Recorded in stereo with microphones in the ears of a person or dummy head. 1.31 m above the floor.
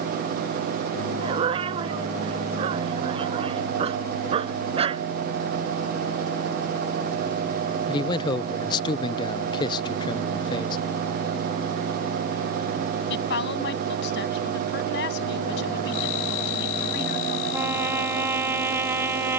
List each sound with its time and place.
1.2 s a dog barking: 35° right (ahead or behind)
7.9 s a man speaking: 30° left (ahead or behind)
13.1 s a woman speaking: 75° left (ahead or behind)
17.5 s a trumpet: 20° right (ahead or behind)